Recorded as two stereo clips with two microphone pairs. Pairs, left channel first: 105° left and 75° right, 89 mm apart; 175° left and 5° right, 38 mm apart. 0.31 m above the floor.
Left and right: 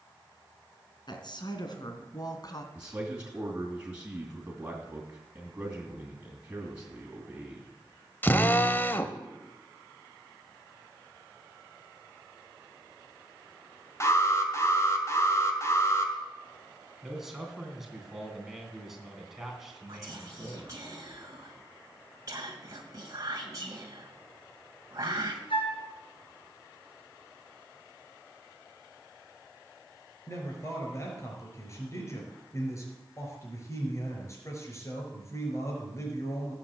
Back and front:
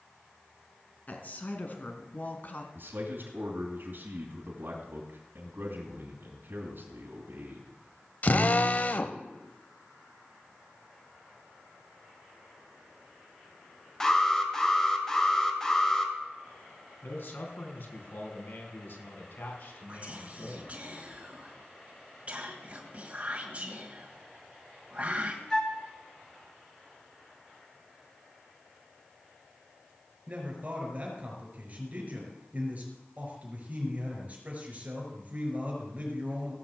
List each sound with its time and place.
1.1 s a woman speaking: 130° left, 3 m; by 2.6 s 140° left, 2.5 m
2.8 s a man speaking: straight ahead, 2.5 m
8.2 s a drill: 160° left, 0.8 m
14.0 s an alarm: 110° left, 2 m
17.0 s a man speaking: 165° right, 3.5 m
19.9 s whispering: 40° right, 1.4 m
25.5 s a flute: 105° left, 3.5 m
30.3 s a man speaking: 50° left, 4.5 m